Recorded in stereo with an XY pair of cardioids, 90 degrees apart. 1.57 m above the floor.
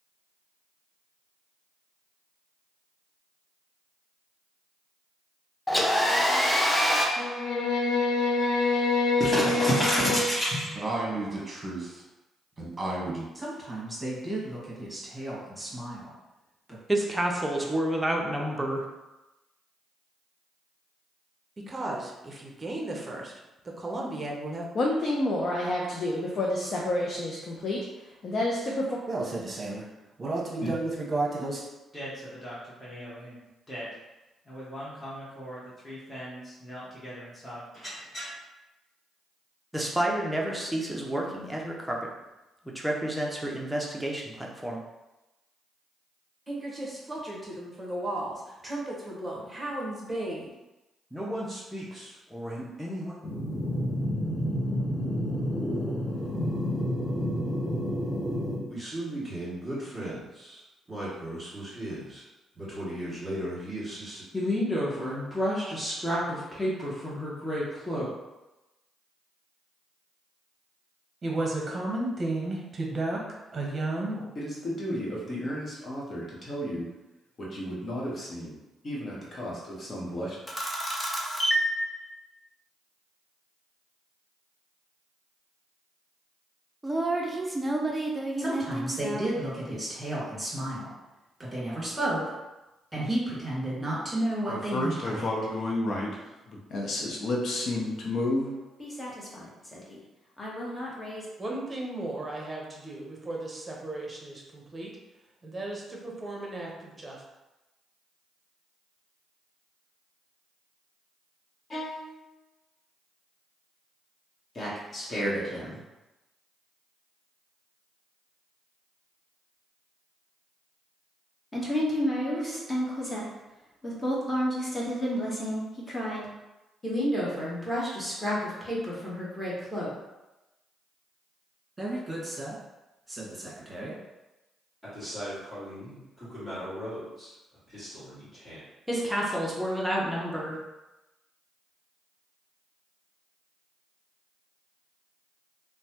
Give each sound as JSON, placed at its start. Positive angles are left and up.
{"t": 5.7, "sound": "a hair dryer", "azimuth_deg": 15, "distance_m": 0.5}
{"t": 7.2, "sound": "a violin", "azimuth_deg": 70, "distance_m": 0.7}
{"t": 9.2, "sound": "crumpling", "azimuth_deg": 25, "distance_m": 1.3}
{"t": 10.7, "sound": "a man speaking", "azimuth_deg": -20, "distance_m": 1.2}
{"t": 13.3, "sound": "a woman speaking", "azimuth_deg": -15, "distance_m": 1.5}
{"t": 16.9, "sound": "a woman speaking", "azimuth_deg": -10, "distance_m": 0.6}
{"t": 21.6, "sound": "a woman speaking", "azimuth_deg": -25, "distance_m": 0.7}
{"t": 24.8, "sound": "a woman speaking", "azimuth_deg": 50, "distance_m": 0.5}
{"t": 29.1, "sound": "a man speaking", "azimuth_deg": -30, "distance_m": 1.0}
{"t": 30.6, "sound": "laughter", "azimuth_deg": 65, "distance_m": 1.3}
{"t": 31.9, "sound": "a man speaking", "azimuth_deg": 20, "distance_m": 1.1}
{"t": 37.7, "sound": "a squeak", "azimuth_deg": 25, "distance_m": 1.6}
{"t": 39.7, "sound": "a man speaking", "azimuth_deg": 0, "distance_m": 0.6}
{"t": 46.5, "sound": "a woman speaking", "azimuth_deg": 0, "distance_m": 1.3}
{"t": 51.1, "sound": "a man speaking", "azimuth_deg": 5, "distance_m": 0.6}
{"t": 53.2, "sound": "breathing", "azimuth_deg": 35, "distance_m": 1.0}
{"t": 58.7, "sound": "a man speaking", "azimuth_deg": -15, "distance_m": 1.9}
{"t": 64.3, "sound": "a woman speaking", "azimuth_deg": 10, "distance_m": 0.8}
{"t": 71.2, "sound": "a woman speaking", "azimuth_deg": -30, "distance_m": 0.8}
{"t": 74.3, "sound": "a man speaking", "azimuth_deg": 45, "distance_m": 1.1}
{"t": 80.5, "sound": "a camera shutter", "azimuth_deg": 15, "distance_m": 0.7}
{"t": 86.8, "sound": "a woman speaking", "azimuth_deg": -10, "distance_m": 0.6}
{"t": 88.4, "sound": "a woman speaking", "azimuth_deg": -10, "distance_m": 2.0}
{"t": 94.5, "sound": "a man speaking", "azimuth_deg": 60, "distance_m": 0.7}
{"t": 96.7, "sound": "a man speaking", "azimuth_deg": 65, "distance_m": 0.6}
{"t": 98.8, "sound": "a woman speaking", "azimuth_deg": 25, "distance_m": 1.0}
{"t": 101.4, "sound": "a woman speaking", "azimuth_deg": -20, "distance_m": 0.8}
{"t": 111.7, "sound": "a violin", "azimuth_deg": 40, "distance_m": 0.8}
{"t": 114.5, "sound": "a man speaking", "azimuth_deg": 35, "distance_m": 1.2}
{"t": 121.5, "sound": "a woman speaking", "azimuth_deg": 25, "distance_m": 1.2}
{"t": 126.8, "sound": "a woman speaking", "azimuth_deg": 10, "distance_m": 1.3}
{"t": 131.8, "sound": "a man speaking", "azimuth_deg": -20, "distance_m": 1.5}
{"t": 134.8, "sound": "a man speaking", "azimuth_deg": 10, "distance_m": 1.8}
{"t": 138.9, "sound": "a woman speaking", "azimuth_deg": 0, "distance_m": 0.8}